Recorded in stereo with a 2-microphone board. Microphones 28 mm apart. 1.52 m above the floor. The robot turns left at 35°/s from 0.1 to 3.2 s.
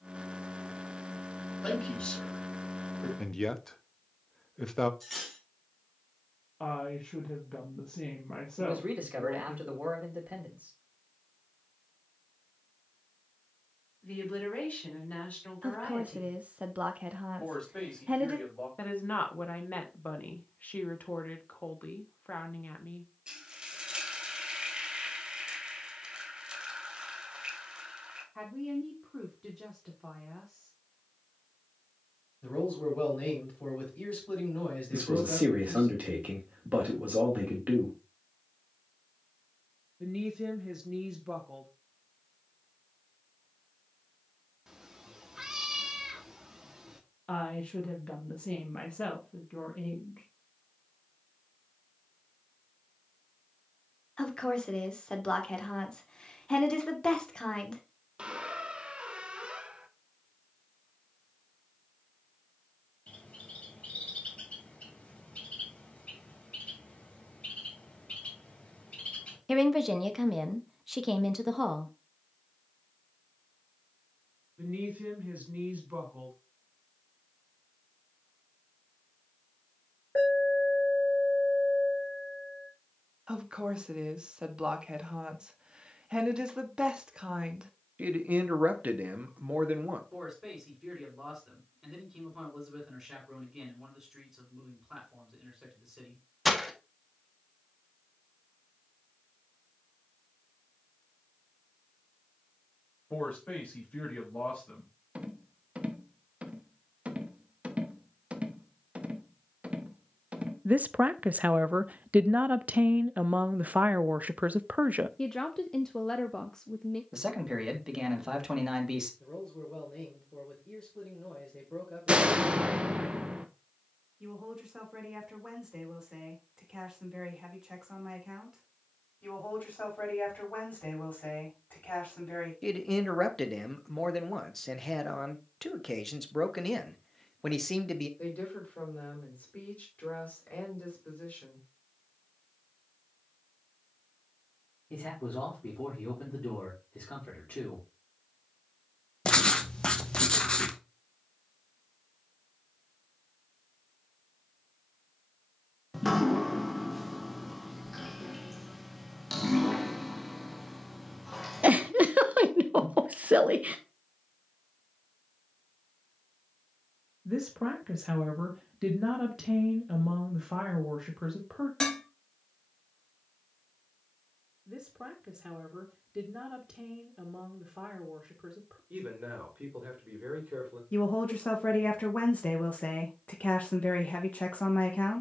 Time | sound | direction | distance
1.6 | a man speaking | 30° left (ahead or behind) | 3 m
3.2 | a man speaking | 15° left (ahead or behind) | 0.8 m
5.0 | cutlery clinking | 10° left (ahead or behind) | 2.5 m
6.6 | a woman speaking | 25° left (ahead or behind) | 1.4 m
8.6 | a man speaking | 80° right | 1.8 m
14.0 | a woman speaking | 80° left | 4.5 m
15.6 | a woman speaking | 60° right (ahead or behind) | 0.6 m
17.4 | a man speaking | 30° left (ahead or behind) | 4 m
18.8 | a woman speaking | 80° left | 1.3 m
23.3 | frying | 30° right (ahead or behind) | 1.7 m
28.4 | a woman speaking | centre (ahead or behind) | 1.7 m
32.4 | a man speaking | 75° left (ahead or behind) | 4.5 m
34.9 | a man speaking | 70° right (ahead or behind) | 2.5 m
40.0 | a woman speaking | 15° right (ahead or behind) | 1.2 m
44.7 | a cat meowing | 20° right (ahead or behind) | 1.1 m
47.3 | a woman speaking | 45° left (ahead or behind) | 1.4 m
54.2 | a woman speaking | 30° left (ahead or behind) | 1.7 m
58.2 | a squeak | 40° right (ahead or behind) | 0.7 m
63.1 | a bird | 55° left (ahead or behind) | 2.5 m
69.5 | a woman speaking | 5° right (ahead or behind) | 0.9 m
74.6 | a woman speaking | 80° right | 3.5 m
80.2 | an alarm | 65° left (ahead or behind) | 4.5 m
83.3 | a woman speaking | 30° right (ahead or behind) | 1.1 m
88.0 | a man speaking | 80° right | 1.1 m
90.1 | a man speaking | 10° right (ahead or behind) | 4.5 m
96.5 | breaking glass | centre (ahead or behind) | 1.2 m
103.1 | a man speaking | 75° left (ahead or behind) | 3.5 m
105.2 | a rattle | 50° right (ahead or behind) | 1.0 m
110.7 | a woman speaking | 75° right (ahead or behind) | 0.5 m
115.2 | a woman speaking | 25° left (ahead or behind) | 0.6 m
117.1 | a man speaking | 20° right (ahead or behind) | 1.7 m
119.2 | a man speaking | 30° left (ahead or behind) | 2 m
122.1 | a door slam | 45° right (ahead or behind) | 0.9 m
124.2 | a woman speaking | 20° right (ahead or behind) | 2.5 m
129.2 | a woman speaking | 85° left | 4.5 m
132.6 | a man speaking | 10° left (ahead or behind) | 1.1 m
138.2 | a woman speaking | 75° left (ahead or behind) | 3.5 m
144.9 | a man speaking | 80° left | 3 m
149.2 | writing | 35° left (ahead or behind) | 0.9 m
155.9 | dripping | centre (ahead or behind) | 0.6 m
161.6 | a giggle | 65° right (ahead or behind) | 0.7 m
167.2 | a woman speaking | 10° right (ahead or behind) | 1.6 m
171.8 | dishes clattering | 30° left (ahead or behind) | 1.8 m
174.7 | a woman speaking | 30° right (ahead or behind) | 1.7 m
178.9 | a man speaking | 85° right | 2.5 m
180.9 | a woman speaking | 60° left (ahead or behind) | 1.0 m